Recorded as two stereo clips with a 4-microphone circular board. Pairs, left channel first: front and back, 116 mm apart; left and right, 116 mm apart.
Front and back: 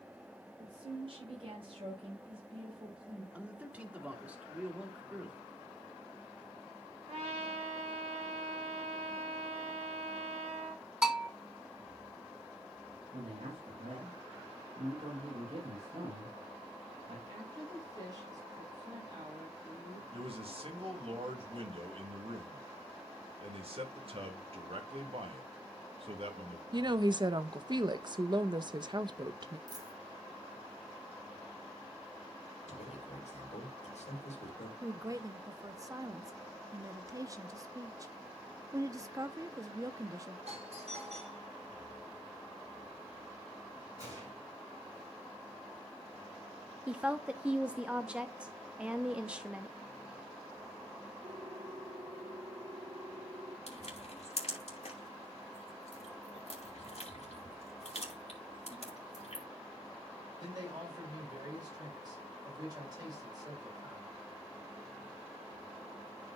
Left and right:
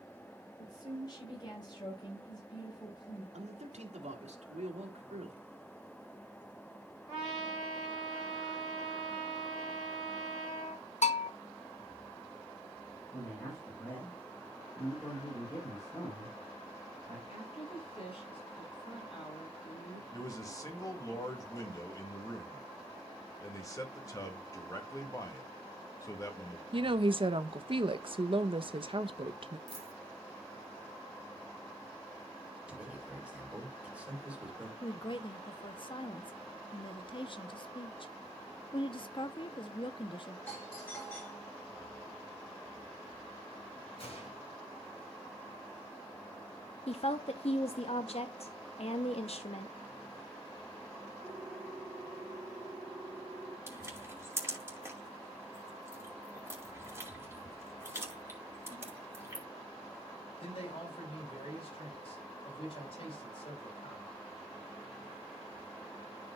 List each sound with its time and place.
0.6 s a woman speaking: 140° left, 5 m
3.3 s a man speaking: 100° right, 2.5 m
7.1 s a trumpet: 145° left, 8.5 m
11.0 s a bell: 95° left, 1.0 m
13.1 s a man speaking: 155° left, 5 m
17.3 s a woman speaking: 125° left, 8.5 m
20.1 s a man speaking: 150° left, 2.5 m
26.7 s a woman speaking: 130° right, 0.8 m
29.7 s a dropped coin: 130° left, 4.5 m
32.7 s a man speaking: 10° right, 3 m
34.8 s a woman speaking: 125° left, 0.8 m
40.5 s a doorbell: 160° left, 6 m
44.0 s a gunshot: 120° left, 5.5 m
46.9 s a woman speaking: 100° left, 0.7 m
51.2 s a ringtone: 130° left, 9 m
53.7 s crushing: 20° right, 2.5 m
60.4 s a man speaking: 125° left, 4.5 m